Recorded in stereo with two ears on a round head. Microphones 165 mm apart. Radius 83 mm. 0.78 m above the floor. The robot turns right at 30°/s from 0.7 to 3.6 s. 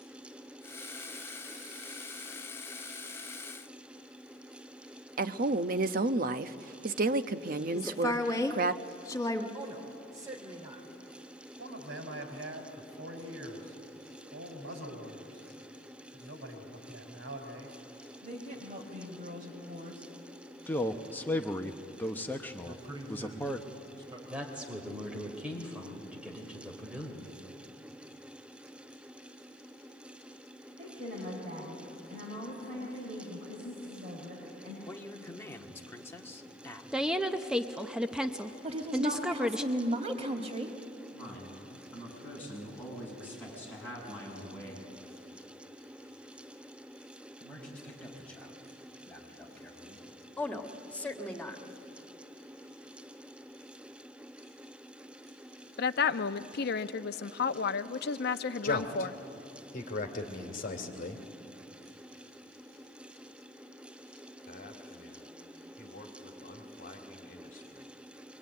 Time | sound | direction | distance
5.2 | a woman speaking | 50° right (ahead or behind) | 0.7 m
7.7 | a woman speaking | 15° left (ahead or behind) | 1.8 m
9.5 | a woman speaking | 20° right (ahead or behind) | 3 m
11.6 | a man speaking | 70° right (ahead or behind) | 4.5 m
18.2 | a woman speaking | 45° right (ahead or behind) | 4.5 m
20.7 | a man speaking | 10° left (ahead or behind) | 0.9 m
22.6 | a man speaking | 20° right (ahead or behind) | 5.5 m
24.3 | a woman speaking | 5° right (ahead or behind) | 3 m
30.8 | a woman speaking | 35° right (ahead or behind) | 5.5 m
34.9 | a woman speaking | 15° left (ahead or behind) | 1.6 m
36.9 | a woman speaking | 5° right (ahead or behind) | 0.7 m
38.6 | a woman speaking | 35° right (ahead or behind) | 1.8 m
41.1 | a woman speaking | 10° left (ahead or behind) | 7.5 m
47.4 | a man speaking | 5° left (ahead or behind) | 5.5 m
50.4 | a woman speaking | 5° left (ahead or behind) | 1.7 m
55.8 | a woman speaking | 55° left (ahead or behind) | 0.7 m
58.6 | a man speaking | 45° left (ahead or behind) | 2.5 m
64.5 | a man speaking | 50° left (ahead or behind) | 2.5 m